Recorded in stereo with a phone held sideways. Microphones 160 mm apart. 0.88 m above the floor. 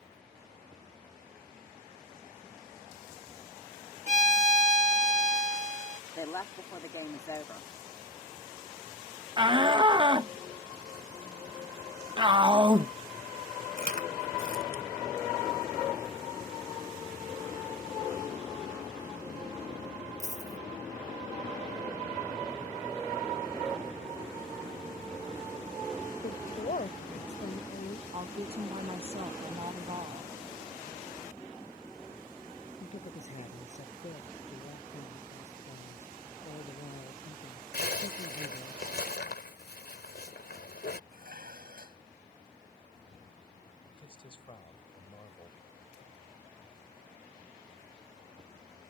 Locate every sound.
4.1 s a violin: 50° right (ahead or behind)
6.2 s a woman speaking: 20° left (ahead or behind)
9.4 s a shout: 30° right (ahead or behind)
13.8 s chewing: 60° right (ahead or behind)
20.2 s a dropped coin: 45° right (ahead or behind)
26.2 s a woman speaking: 55° left (ahead or behind)
28.1 s a woman speaking: 35° right (ahead or behind)
32.8 s a man speaking: 45° left (ahead or behind)
37.7 s a zipper: 85° left
41.1 s dishes clattering: 70° right (ahead or behind)
43.9 s a man speaking: 35° left (ahead or behind)